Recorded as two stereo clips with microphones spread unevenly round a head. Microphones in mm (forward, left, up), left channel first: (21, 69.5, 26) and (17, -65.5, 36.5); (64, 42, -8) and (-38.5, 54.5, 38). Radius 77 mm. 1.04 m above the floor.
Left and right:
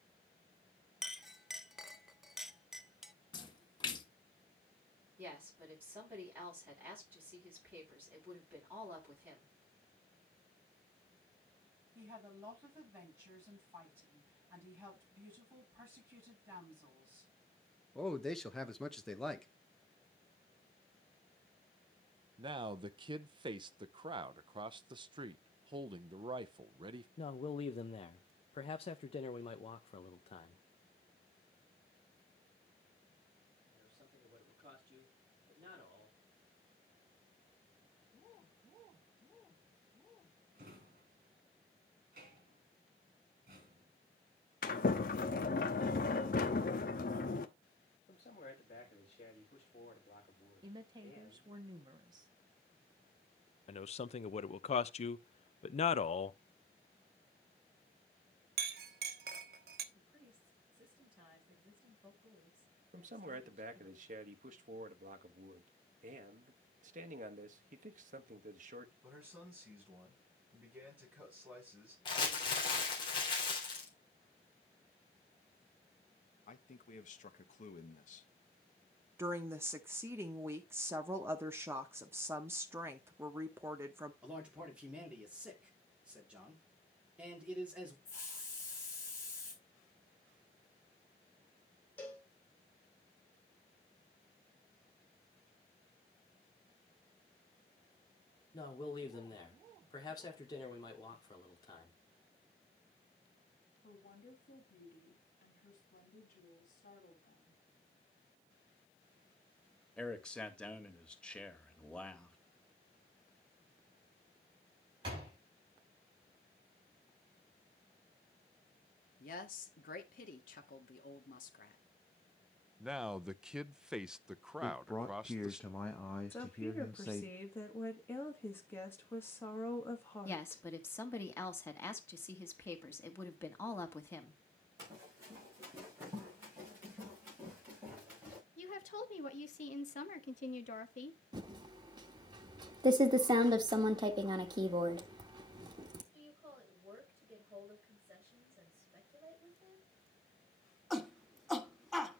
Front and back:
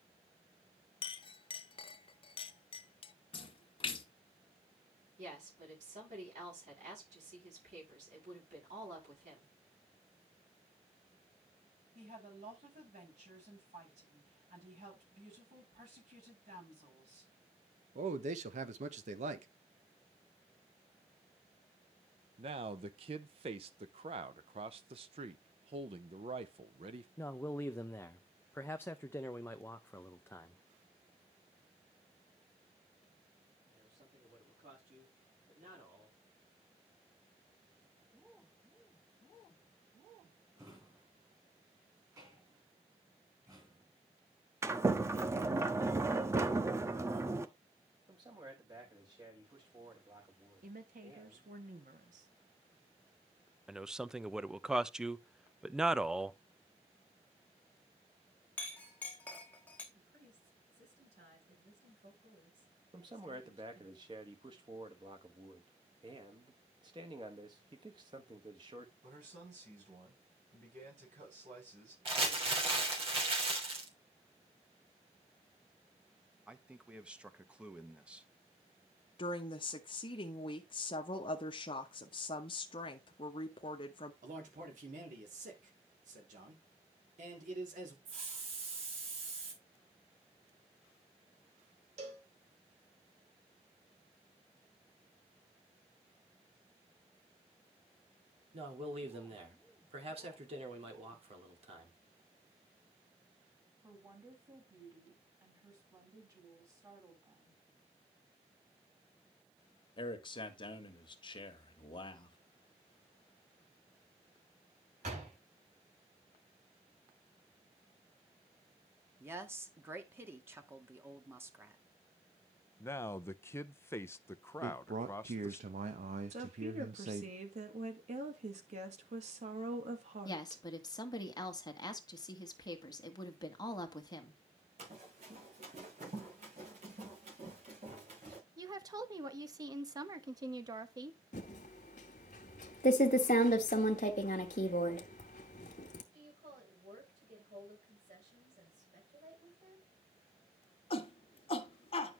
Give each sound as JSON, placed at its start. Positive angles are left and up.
{"t": 1.0, "sound": "a clink", "azimuth_deg": -5, "distance_m": 0.6}
{"t": 3.3, "sound": "a splash", "azimuth_deg": 35, "distance_m": 1.7}
{"t": 5.2, "sound": "a woman speaking", "azimuth_deg": -170, "distance_m": 7.5}
{"t": 11.9, "sound": "a woman speaking", "azimuth_deg": -165, "distance_m": 8.0}
{"t": 17.9, "sound": "a man speaking", "azimuth_deg": 170, "distance_m": 1.1}
{"t": 22.4, "sound": "a man speaking", "azimuth_deg": -135, "distance_m": 0.7}
{"t": 27.2, "sound": "a man speaking", "azimuth_deg": 50, "distance_m": 0.6}
{"t": 33.7, "sound": "a man speaking", "azimuth_deg": -155, "distance_m": 6.0}
{"t": 40.5, "sound": "a drawer", "azimuth_deg": -125, "distance_m": 3.5}
{"t": 44.6, "sound": "a sliding door", "azimuth_deg": 120, "distance_m": 0.9}
{"t": 48.1, "sound": "a man speaking", "azimuth_deg": 130, "distance_m": 4.0}
{"t": 50.6, "sound": "a woman speaking", "azimuth_deg": -155, "distance_m": 1.3}
{"t": 53.7, "sound": "a man speaking", "azimuth_deg": 75, "distance_m": 0.7}
{"t": 58.6, "sound": "a clink", "azimuth_deg": -90, "distance_m": 1.0}
{"t": 59.9, "sound": "a woman speaking", "azimuth_deg": -170, "distance_m": 7.5}
{"t": 62.9, "sound": "a man speaking", "azimuth_deg": -125, "distance_m": 1.2}
{"t": 69.0, "sound": "a man speaking", "azimuth_deg": -175, "distance_m": 7.5}
{"t": 72.0, "sound": "crumpling", "azimuth_deg": 145, "distance_m": 3.5}
{"t": 76.5, "sound": "a man speaking", "azimuth_deg": 85, "distance_m": 1.3}
{"t": 79.2, "sound": "a woman speaking", "azimuth_deg": -20, "distance_m": 0.9}
{"t": 84.2, "sound": "a man speaking", "azimuth_deg": -175, "distance_m": 3.0}
{"t": 88.0, "sound": "a hiss", "azimuth_deg": 160, "distance_m": 4.5}
{"t": 92.0, "sound": "a cowbell", "azimuth_deg": 165, "distance_m": 2.5}
{"t": 98.5, "sound": "a man speaking", "azimuth_deg": 150, "distance_m": 2.5}
{"t": 103.8, "sound": "a woman speaking", "azimuth_deg": 110, "distance_m": 4.5}
{"t": 110.0, "sound": "a man speaking", "azimuth_deg": 10, "distance_m": 1.7}
{"t": 115.0, "sound": "a door slam", "azimuth_deg": -150, "distance_m": 5.0}
{"t": 119.2, "sound": "a woman speaking", "azimuth_deg": 105, "distance_m": 1.7}
{"t": 122.8, "sound": "a man speaking", "azimuth_deg": -5, "distance_m": 0.5}
{"t": 124.6, "sound": "a man speaking", "azimuth_deg": 170, "distance_m": 0.7}
{"t": 126.3, "sound": "a woman speaking", "azimuth_deg": 160, "distance_m": 1.9}
{"t": 130.2, "sound": "a woman speaking", "azimuth_deg": 20, "distance_m": 1.5}
{"t": 134.8, "sound": "running footsteps", "azimuth_deg": -155, "distance_m": 6.0}
{"t": 138.6, "sound": "a woman speaking", "azimuth_deg": 115, "distance_m": 1.2}
{"t": 141.3, "sound": "typing on a keyboard", "azimuth_deg": -45, "distance_m": 0.8}
{"t": 146.1, "sound": "a woman speaking", "azimuth_deg": -165, "distance_m": 4.5}
{"t": 150.9, "sound": "a shout", "azimuth_deg": 0, "distance_m": 1.7}